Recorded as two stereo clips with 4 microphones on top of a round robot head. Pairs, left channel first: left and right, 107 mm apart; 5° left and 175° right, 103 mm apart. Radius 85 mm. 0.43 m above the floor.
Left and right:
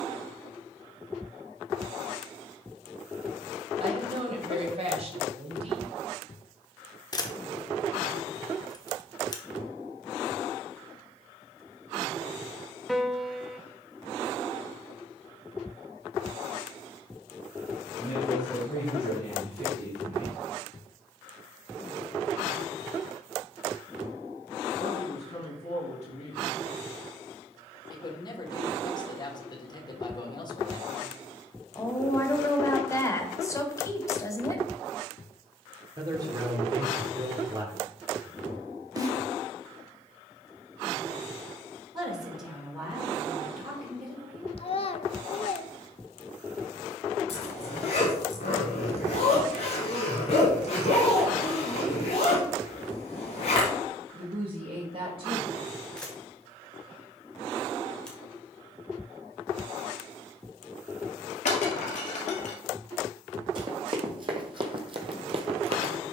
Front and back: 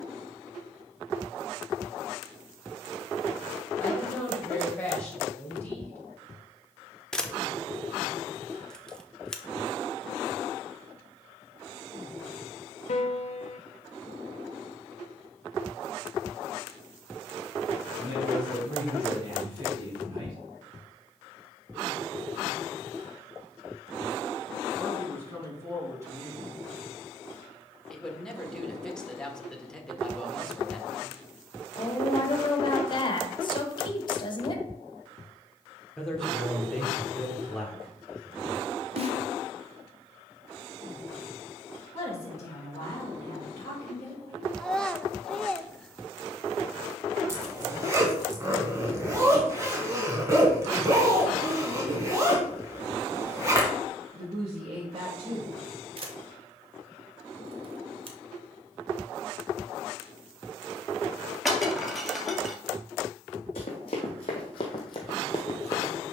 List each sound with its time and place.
3.8 s a woman speaking: 70° right, 2.5 m
7.1 s a camera shutter: 85° left, 1.2 m
12.9 s a piano: straight ahead, 0.7 m
18.0 s a man speaking: 155° left, 3 m
24.8 s a man speaking: 125° left, 4 m
27.9 s a man speaking: 85° left, 1.7 m
31.8 s a woman speaking: 35° left, 1.7 m
36.0 s a man speaking: 70° right, 1.6 m
39.0 s a snare drum: 150° right, 0.6 m
41.9 s a woman speaking: 50° right, 2 m
44.6 s a child speaking: 90° left, 0.6 m
47.3 s a zipper: 125° left, 2.5 m
54.1 s a woman speaking: 125° right, 1.6 m
56.0 s a camera shutter: 170° left, 1.4 m
61.5 s breaking glass: 95° left, 2 m
63.5 s running footsteps: 45° right, 2 m; by 66.0 s 70° right, 0.7 m